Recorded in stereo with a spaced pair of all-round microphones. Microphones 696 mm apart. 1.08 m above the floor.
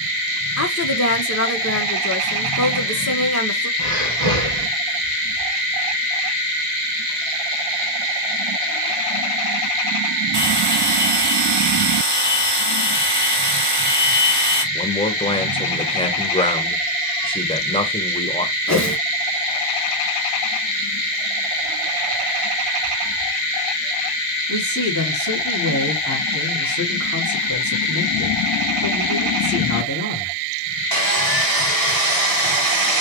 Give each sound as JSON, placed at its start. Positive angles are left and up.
{"t": 0.6, "sound": "a woman speaking", "side_deg": 20, "distance_m": 0.9}
{"t": 3.8, "sound": "breathing", "side_deg": -25, "distance_m": 2.5}
{"t": 10.3, "sound": "a bell", "side_deg": -35, "distance_m": 0.8}
{"t": 14.8, "sound": "a man speaking", "side_deg": 10, "distance_m": 1.0}
{"t": 18.7, "sound": "a whoosh", "side_deg": 25, "distance_m": 1.8}
{"t": 24.5, "sound": "a man speaking", "side_deg": -25, "distance_m": 2.5}
{"t": 30.9, "sound": "sawing", "side_deg": -55, "distance_m": 1.1}